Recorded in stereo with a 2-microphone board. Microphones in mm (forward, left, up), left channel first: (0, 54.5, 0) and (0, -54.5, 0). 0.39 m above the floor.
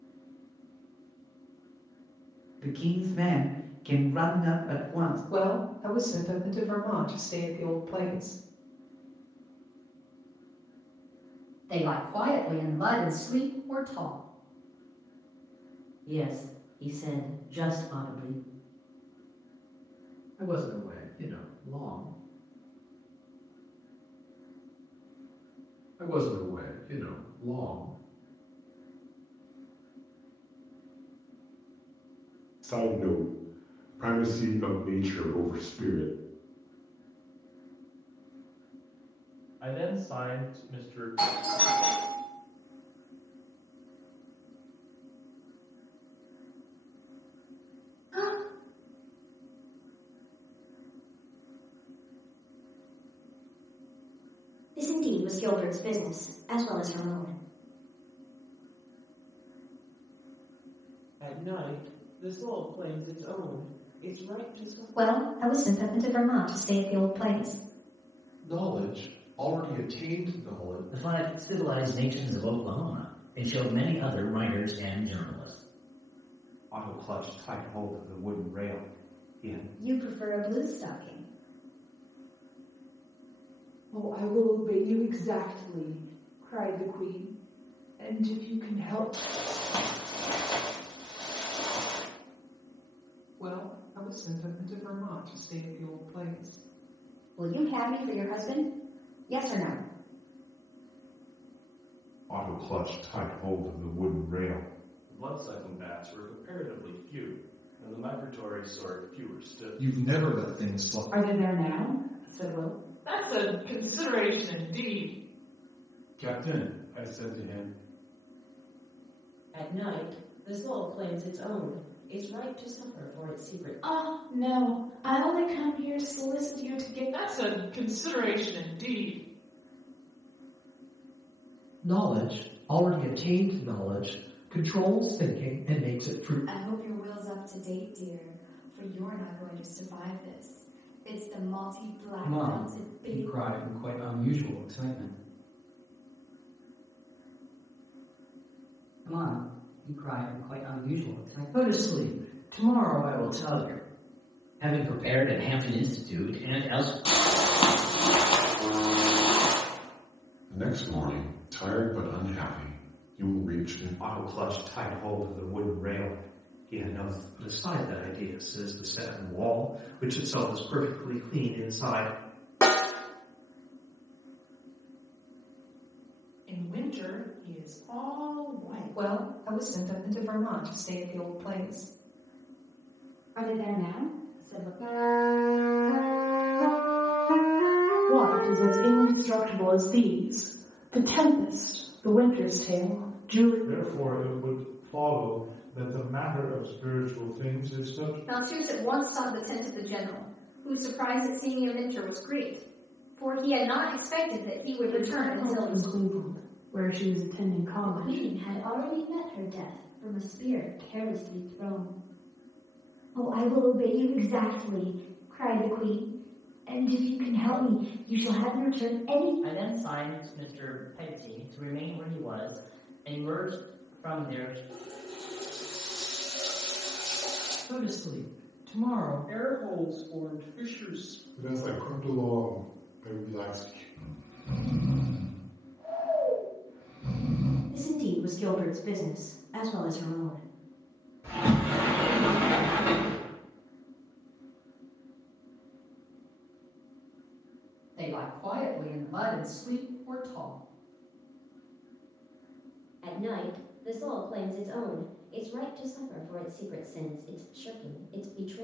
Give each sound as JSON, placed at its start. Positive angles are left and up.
{"t": 2.6, "sound": "a man speaking", "side_deg": -5, "distance_m": 0.9}
{"t": 5.3, "sound": "a woman speaking", "side_deg": 45, "distance_m": 1.1}
{"t": 11.7, "sound": "a woman speaking", "side_deg": -20, "distance_m": 1.8}
{"t": 16.1, "sound": "a woman speaking", "side_deg": -30, "distance_m": 1.2}
{"t": 20.4, "sound": "a man speaking", "side_deg": -15, "distance_m": 1.1}
{"t": 26.0, "sound": "a man speaking", "side_deg": -25, "distance_m": 1.3}
{"t": 32.6, "sound": "a man speaking", "side_deg": 0, "distance_m": 0.9}
{"t": 39.6, "sound": "a man speaking", "side_deg": 0, "distance_m": 1.5}
{"t": 41.2, "sound": "a doorbell", "side_deg": -10, "distance_m": 1.5}
{"t": 48.1, "sound": "a gasp", "side_deg": 10, "distance_m": 1.2}
{"t": 54.8, "sound": "a woman speaking", "side_deg": -5, "distance_m": 0.9}
{"t": 61.2, "sound": "a woman speaking", "side_deg": -35, "distance_m": 1.1}
{"t": 65.0, "sound": "a woman speaking", "side_deg": -5, "distance_m": 1.4}
{"t": 68.4, "sound": "a man speaking", "side_deg": 10, "distance_m": 1.5}
{"t": 70.9, "sound": "a man speaking", "side_deg": -30, "distance_m": 1.9}
{"t": 76.7, "sound": "a man speaking", "side_deg": -25, "distance_m": 1.5}
{"t": 79.8, "sound": "a woman speaking", "side_deg": -45, "distance_m": 1.7}
{"t": 83.9, "sound": "a woman speaking", "side_deg": 40, "distance_m": 1.0}
{"t": 89.1, "sound": "a whoosh", "side_deg": 45, "distance_m": 0.7}
{"t": 93.4, "sound": "a woman speaking", "side_deg": -35, "distance_m": 1.6}
{"t": 97.4, "sound": "a woman speaking", "side_deg": -30, "distance_m": 1.6}
{"t": 102.3, "sound": "a man speaking", "side_deg": 35, "distance_m": 1.4}
{"t": 105.1, "sound": "a man speaking", "side_deg": -10, "distance_m": 1.1}
{"t": 109.8, "sound": "a man speaking", "side_deg": -40, "distance_m": 1.1}
{"t": 111.1, "sound": "a woman speaking", "side_deg": -25, "distance_m": 0.9}
{"t": 113.0, "sound": "a woman speaking", "side_deg": 20, "distance_m": 1.1}
{"t": 116.2, "sound": "a man speaking", "side_deg": 35, "distance_m": 1.3}
{"t": 119.5, "sound": "a woman speaking", "side_deg": -35, "distance_m": 1.8}
{"t": 123.8, "sound": "a woman speaking", "side_deg": -20, "distance_m": 1.2}
{"t": 127.1, "sound": "a woman speaking", "side_deg": 5, "distance_m": 0.8}
{"t": 131.8, "sound": "a man speaking", "side_deg": 15, "distance_m": 1.4}
{"t": 136.5, "sound": "a woman speaking", "side_deg": -25, "distance_m": 1.2}
{"t": 142.2, "sound": "a man speaking", "side_deg": 0, "distance_m": 1.3}
{"t": 149.1, "sound": "a man speaking", "side_deg": -25, "distance_m": 1.9}
{"t": 151.5, "sound": "a woman speaking", "side_deg": 30, "distance_m": 1.2}
{"t": 154.6, "sound": "a man speaking", "side_deg": -35, "distance_m": 1.4}
{"t": 157.1, "sound": "a whoosh", "side_deg": 60, "distance_m": 0.5}
{"t": 158.6, "sound": "typing on a keyboard", "side_deg": -65, "distance_m": 0.8}
{"t": 160.5, "sound": "a man speaking", "side_deg": 0, "distance_m": 0.9}
{"t": 164.0, "sound": "a man speaking", "side_deg": 0, "distance_m": 0.8}
{"t": 167.3, "sound": "a man speaking", "side_deg": -10, "distance_m": 1.4}
{"t": 172.6, "sound": "a snare drum", "side_deg": 25, "distance_m": 0.7}
{"t": 176.5, "sound": "a woman speaking", "side_deg": 10, "distance_m": 1.4}
{"t": 178.9, "sound": "a woman speaking", "side_deg": 35, "distance_m": 1.5}
{"t": 183.3, "sound": "a woman speaking", "side_deg": -35, "distance_m": 1.7}
{"t": 184.8, "sound": "a flute", "side_deg": 40, "distance_m": 0.6}
{"t": 188.1, "sound": "a woman speaking", "side_deg": -20, "distance_m": 1.0}
{"t": 193.7, "sound": "a man speaking", "side_deg": -30, "distance_m": 0.8}
{"t": 198.3, "sound": "a woman speaking", "side_deg": 20, "distance_m": 0.8}
{"t": 204.9, "sound": "a woman speaking", "side_deg": -20, "distance_m": 1.4}
{"t": 207.8, "sound": "a woman speaking", "side_deg": -45, "distance_m": 1.8}
{"t": 213.2, "sound": "a woman speaking", "side_deg": -10, "distance_m": 1.2}
{"t": 219.4, "sound": "a man speaking", "side_deg": 20, "distance_m": 1.3}
{"t": 224.7, "sound": "a running tap", "side_deg": -65, "distance_m": 1.1}
{"t": 227.7, "sound": "a woman speaking", "side_deg": -10, "distance_m": 1.3}
{"t": 229.3, "sound": "a woman speaking", "side_deg": -35, "distance_m": 1.7}
{"t": 231.4, "sound": "a man speaking", "side_deg": 25, "distance_m": 1.1}
{"t": 234.0, "sound": "snoring", "side_deg": -20, "distance_m": 1.4}
{"t": 237.7, "sound": "a woman speaking", "side_deg": 20, "distance_m": 1.3}
{"t": 241.2, "sound": "a sliding door", "side_deg": -20, "distance_m": 0.7}
{"t": 248.0, "sound": "a woman speaking", "side_deg": -35, "distance_m": 1.8}
{"t": 253.0, "sound": "a woman speaking", "side_deg": -5, "distance_m": 0.9}